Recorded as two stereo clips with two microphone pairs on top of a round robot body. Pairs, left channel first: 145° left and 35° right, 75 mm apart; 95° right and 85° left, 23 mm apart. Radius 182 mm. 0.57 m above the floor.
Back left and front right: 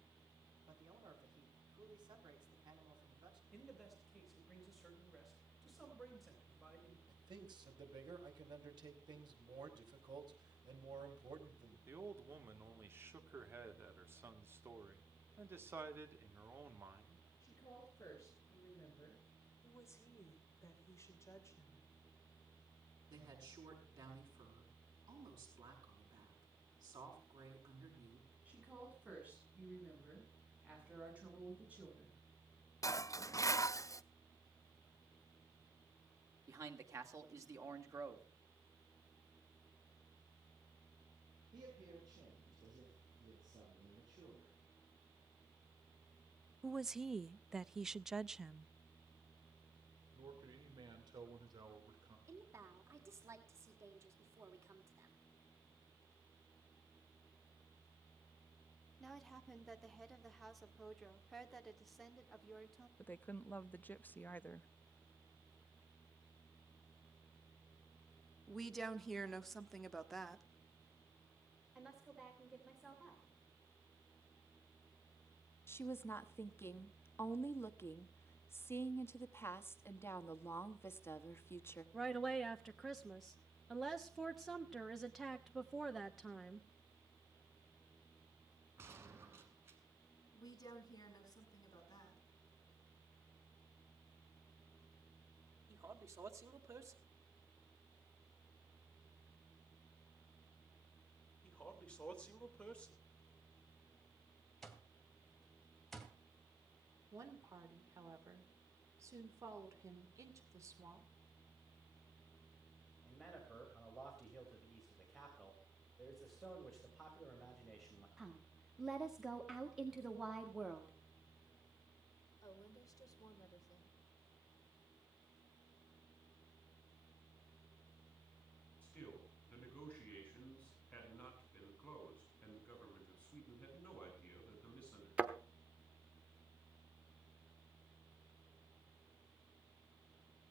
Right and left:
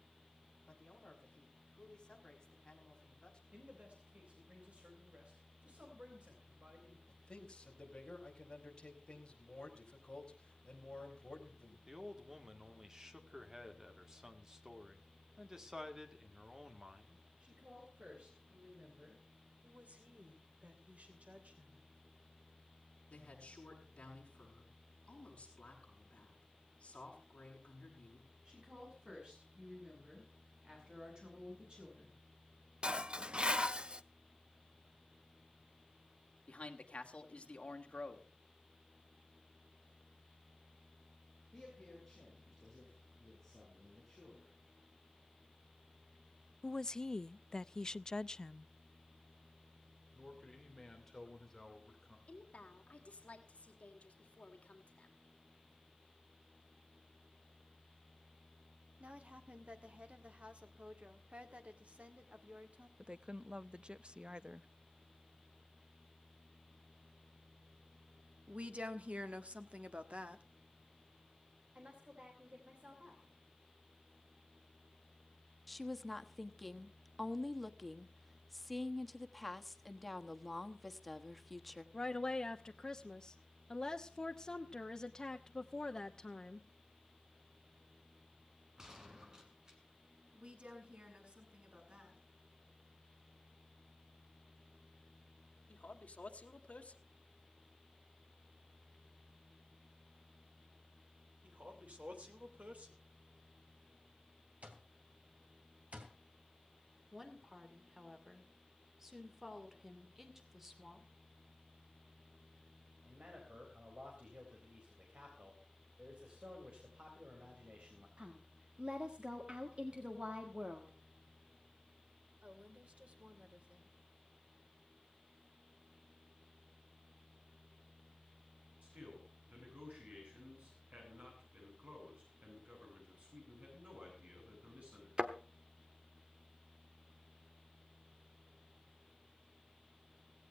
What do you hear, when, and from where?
0.7 s a man speaking: 35° right, 4.5 m
3.5 s a man speaking: 60° left, 4 m
7.1 s a man speaking: 45° right, 4 m
11.9 s a man speaking: 25° left, 2.5 m
17.4 s a woman speaking: 85° left, 9 m
19.6 s a woman speaking: 100° left, 3 m
23.1 s a woman speaking: 55° right, 7 m
28.4 s a woman speaking: 40° left, 7.5 m
32.8 s dishes clattering: 130° left, 0.8 m
36.5 s a man speaking: 75° right, 2.5 m
41.5 s a man speaking: 10° right, 9.5 m
46.6 s a woman speaking: 120° right, 0.6 m
50.1 s a man speaking: 20° right, 3 m
52.3 s a woman speaking: 85° right, 2.5 m
59.0 s a woman speaking: 60° left, 1.8 m
63.0 s a woman speaking: 110° left, 0.7 m
68.5 s a woman speaking: 60° left, 1.4 m
71.8 s a woman speaking: 50° left, 3.5 m
75.7 s a woman speaking: 175° right, 1.5 m
81.9 s a woman speaking: 130° right, 1.2 m
88.8 s a gunshot: 25° left, 1.8 m
90.3 s a woman speaking: 110° left, 6 m
95.7 s a man speaking: 80° right, 2.5 m
101.4 s a man speaking: 75° left, 3.5 m
104.6 s an alarm clock: 60° left, 2.5 m
107.1 s a woman speaking: 15° left, 3 m
113.0 s a man speaking: 60° left, 4 m
118.2 s a woman speaking: 55° left, 2 m
122.4 s a woman speaking: 115° left, 3 m
128.8 s a man speaking: 75° left, 8.5 m
135.2 s a thud: 40° left, 1.1 m